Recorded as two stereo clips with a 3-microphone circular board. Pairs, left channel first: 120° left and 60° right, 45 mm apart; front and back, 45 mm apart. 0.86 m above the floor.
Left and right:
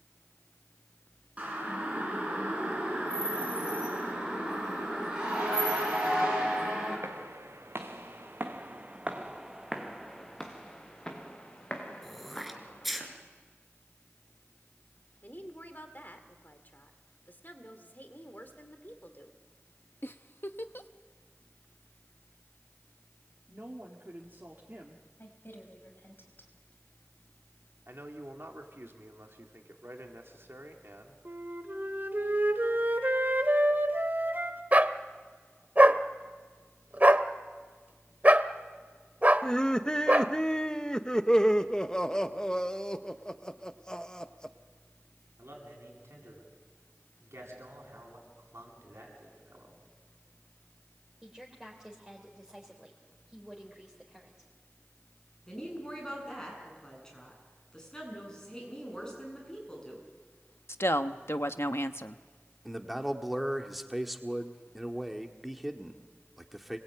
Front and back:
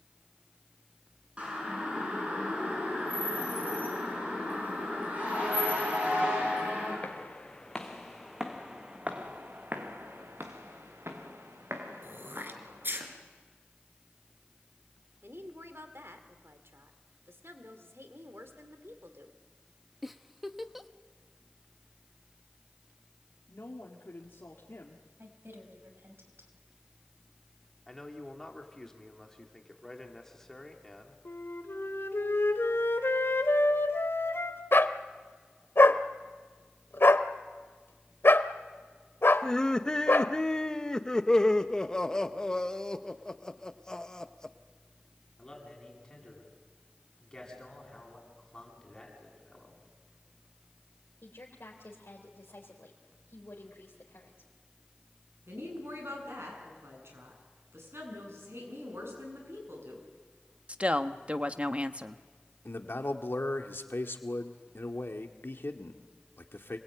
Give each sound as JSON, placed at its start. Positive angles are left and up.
{"t": 1.4, "sound": "a siren", "azimuth_deg": -120, "distance_m": 9.0}
{"t": 7.0, "sound": "footsteps", "azimuth_deg": -65, "distance_m": 3.5}
{"t": 12.0, "sound": "throat clearing", "azimuth_deg": -150, "distance_m": 2.5}
{"t": 15.2, "sound": "a woman speaking", "azimuth_deg": 165, "distance_m": 2.0}
{"t": 20.0, "sound": "a giggle", "azimuth_deg": 95, "distance_m": 0.9}
{"t": 23.5, "sound": "a woman speaking", "azimuth_deg": -25, "distance_m": 2.5}
{"t": 25.2, "sound": "a woman speaking", "azimuth_deg": 155, "distance_m": 5.5}
{"t": 27.9, "sound": "a man speaking", "azimuth_deg": -80, "distance_m": 2.5}
{"t": 31.2, "sound": "a flute", "azimuth_deg": -20, "distance_m": 2.0}
{"t": 34.7, "sound": "a dog barking", "azimuth_deg": -15, "distance_m": 1.0}
{"t": 39.4, "sound": "laughter", "azimuth_deg": 55, "distance_m": 1.1}
{"t": 45.4, "sound": "a man speaking", "azimuth_deg": -80, "distance_m": 8.0}
{"t": 51.2, "sound": "a woman speaking", "azimuth_deg": 20, "distance_m": 3.0}
{"t": 55.5, "sound": "a woman speaking", "azimuth_deg": -165, "distance_m": 8.0}
{"t": 60.7, "sound": "a woman speaking", "azimuth_deg": 120, "distance_m": 1.0}
{"t": 62.6, "sound": "a man speaking", "azimuth_deg": 25, "distance_m": 1.7}